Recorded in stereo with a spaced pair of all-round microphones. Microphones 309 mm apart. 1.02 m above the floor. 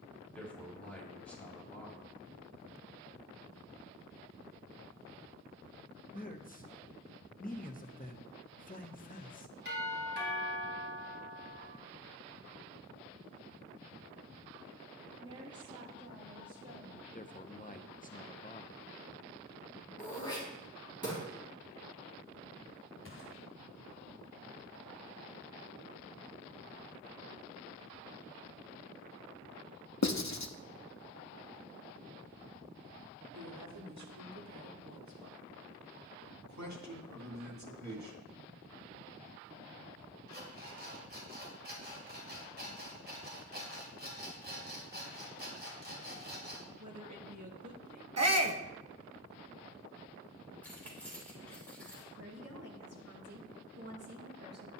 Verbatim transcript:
Therefore, light is not a body. Words, millions of them, flying fast. Mary slapped her on his throat. Therefore, light is not a body. Question of emancipation. Whether it be a good thing. Hey! Where are you going, Miss Fonzie? Who wants to see you in person?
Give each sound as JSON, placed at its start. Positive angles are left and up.
{"t": 0.3, "sound": "a man speaking", "side_deg": 5, "distance_m": 5.0}
{"t": 6.1, "sound": "a man speaking", "side_deg": 25, "distance_m": 1.1}
{"t": 9.7, "sound": "a doorbell", "side_deg": -35, "distance_m": 4.0}
{"t": 15.2, "sound": "a woman speaking", "side_deg": -15, "distance_m": 5.5}
{"t": 17.1, "sound": "a man speaking", "side_deg": 25, "distance_m": 0.5}
{"t": 20.0, "sound": "throat clearing", "side_deg": 15, "distance_m": 3.5}
{"t": 23.1, "sound": "a gunshot", "side_deg": 40, "distance_m": 1.5}
{"t": 30.0, "sound": "writing", "side_deg": 60, "distance_m": 0.7}
{"t": 33.3, "sound": "a woman speaking", "side_deg": -60, "distance_m": 2.5}
{"t": 36.4, "sound": "a man speaking", "side_deg": -60, "distance_m": 2.0}
{"t": 40.3, "sound": "an alarm clock", "side_deg": -30, "distance_m": 3.0}
{"t": 46.8, "sound": "a woman speaking", "side_deg": -65, "distance_m": 1.4}
{"t": 48.2, "sound": "a shout", "side_deg": -55, "distance_m": 1.1}
{"t": 50.6, "sound": "keys jangling", "side_deg": 5, "distance_m": 2.5}
{"t": 52.2, "sound": "a woman speaking", "side_deg": -50, "distance_m": 2.5}